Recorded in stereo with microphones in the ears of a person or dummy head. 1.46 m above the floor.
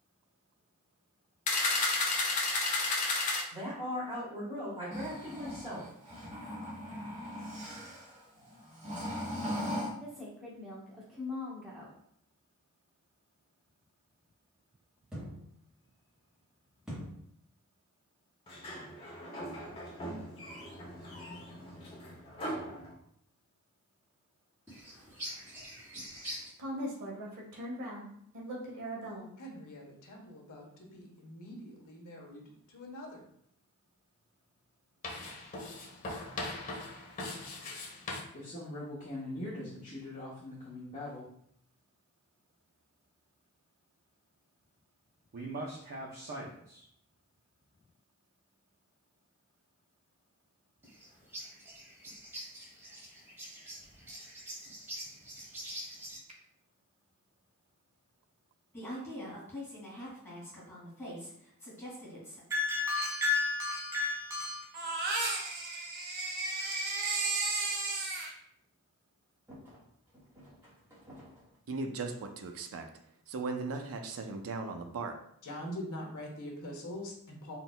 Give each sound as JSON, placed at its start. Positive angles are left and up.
{"t": 1.5, "sound": "a camera shutter", "side_deg": 40, "distance_m": 1.0}
{"t": 3.5, "sound": "a man speaking", "side_deg": -15, "distance_m": 1.3}
{"t": 4.9, "sound": "snoring", "side_deg": -40, "distance_m": 1.3}
{"t": 10.0, "sound": "a woman speaking", "side_deg": 0, "distance_m": 1.1}
{"t": 15.1, "sound": "a thud", "side_deg": -5, "distance_m": 1.0}
{"t": 18.5, "sound": "a sliding door", "side_deg": 20, "distance_m": 0.7}
{"t": 24.7, "sound": "a bird", "side_deg": -15, "distance_m": 2.5}
{"t": 26.6, "sound": "a woman speaking", "side_deg": -60, "distance_m": 1.5}
{"t": 29.4, "sound": "a woman speaking", "side_deg": 75, "distance_m": 1.1}
{"t": 35.0, "sound": "writing", "side_deg": 35, "distance_m": 1.0}
{"t": 38.3, "sound": "a woman speaking", "side_deg": 35, "distance_m": 0.8}
{"t": 45.3, "sound": "a man speaking", "side_deg": -45, "distance_m": 0.6}
{"t": 50.8, "sound": "a bird", "side_deg": -15, "distance_m": 1.2}
{"t": 56.3, "sound": "a finger snap", "side_deg": -30, "distance_m": 0.6}
{"t": 58.7, "sound": "a woman speaking", "side_deg": 10, "distance_m": 2.5}
{"t": 62.5, "sound": "a doorbell", "side_deg": -15, "distance_m": 0.8}
{"t": 64.7, "sound": "a baby crying", "side_deg": -50, "distance_m": 0.8}
{"t": 69.5, "sound": "a rattle", "side_deg": -15, "distance_m": 1.3}
{"t": 71.7, "sound": "a man speaking", "side_deg": -70, "distance_m": 0.6}
{"t": 75.4, "sound": "a woman speaking", "side_deg": 85, "distance_m": 1.1}